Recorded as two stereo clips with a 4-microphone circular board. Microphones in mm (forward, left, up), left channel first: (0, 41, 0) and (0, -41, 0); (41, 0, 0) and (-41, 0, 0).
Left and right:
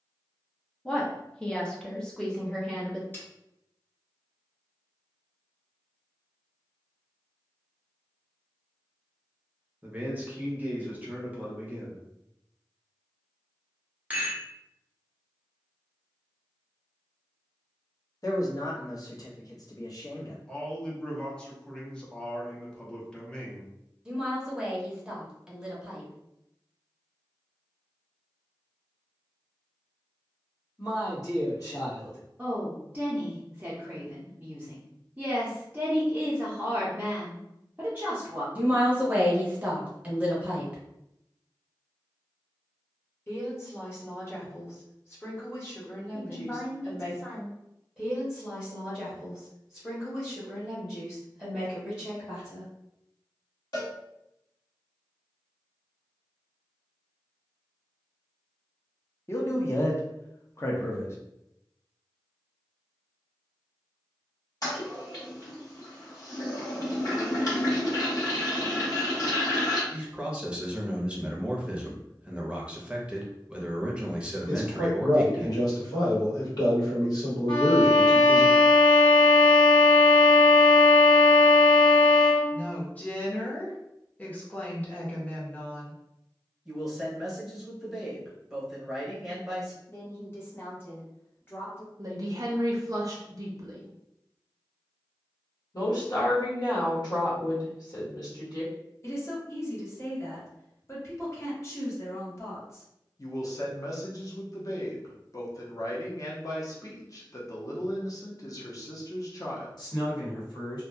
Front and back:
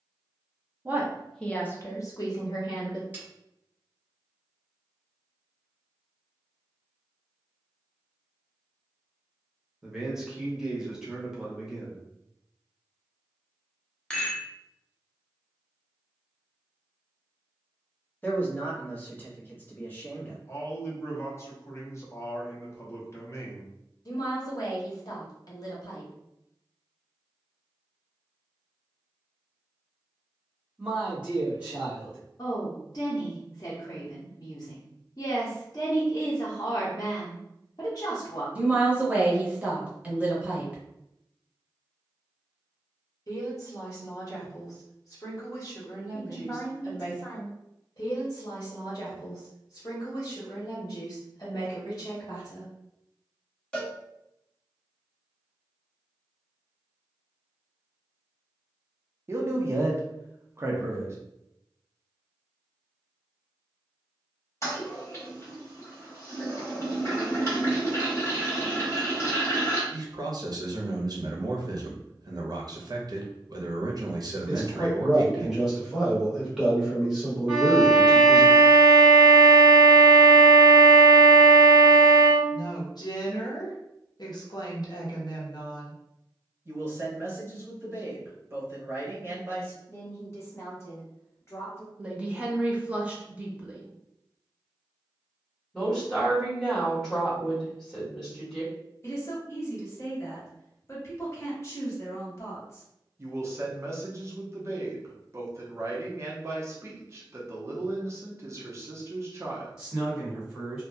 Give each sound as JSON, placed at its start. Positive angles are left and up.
{"t": 0.8, "sound": "a woman speaking", "azimuth_deg": 160, "distance_m": 0.5}
{"t": 3.1, "sound": "a snare drum", "azimuth_deg": 130, "distance_m": 0.7}
{"t": 9.8, "sound": "a man speaking", "azimuth_deg": -110, "distance_m": 0.7}
{"t": 14.1, "sound": "a rattle", "azimuth_deg": -60, "distance_m": 0.6}
{"t": 18.2, "sound": "a man speaking", "azimuth_deg": 65, "distance_m": 0.8}
{"t": 20.5, "sound": "a man speaking", "azimuth_deg": 20, "distance_m": 0.7}
{"t": 24.1, "sound": "a woman speaking", "azimuth_deg": -10, "distance_m": 0.8}
{"t": 30.8, "sound": "a man speaking", "azimuth_deg": 110, "distance_m": 1.4}
{"t": 32.4, "sound": "a woman speaking", "azimuth_deg": -25, "distance_m": 0.6}
{"t": 38.5, "sound": "a woman speaking", "azimuth_deg": -135, "distance_m": 0.8}
{"t": 43.3, "sound": "a woman speaking", "azimuth_deg": 35, "distance_m": 1.1}
{"t": 46.1, "sound": "a woman speaking", "azimuth_deg": 25, "distance_m": 1.3}
{"t": 48.0, "sound": "a woman speaking", "azimuth_deg": 0, "distance_m": 0.9}
{"t": 53.7, "sound": "a cowbell", "azimuth_deg": 75, "distance_m": 1.1}
{"t": 59.3, "sound": "a man speaking", "azimuth_deg": 135, "distance_m": 0.6}
{"t": 64.6, "sound": "a toilet flushing", "azimuth_deg": 50, "distance_m": 1.3}
{"t": 69.9, "sound": "a man speaking", "azimuth_deg": -165, "distance_m": 0.6}
{"t": 74.5, "sound": "a man speaking", "azimuth_deg": 95, "distance_m": 1.5}
{"t": 77.5, "sound": "a violin", "azimuth_deg": 100, "distance_m": 1.5}
{"t": 82.5, "sound": "a woman speaking", "azimuth_deg": 20, "distance_m": 0.8}
{"t": 86.7, "sound": "a man speaking", "azimuth_deg": -175, "distance_m": 1.0}
{"t": 89.9, "sound": "a woman speaking", "azimuth_deg": 40, "distance_m": 1.1}
{"t": 92.0, "sound": "a woman speaking", "azimuth_deg": -110, "distance_m": 0.5}
{"t": 95.7, "sound": "a woman speaking", "azimuth_deg": 85, "distance_m": 1.3}
{"t": 99.0, "sound": "a woman speaking", "azimuth_deg": 45, "distance_m": 1.0}
{"t": 103.2, "sound": "a man speaking", "azimuth_deg": 130, "distance_m": 0.7}
{"t": 109.8, "sound": "a man speaking", "azimuth_deg": 100, "distance_m": 1.5}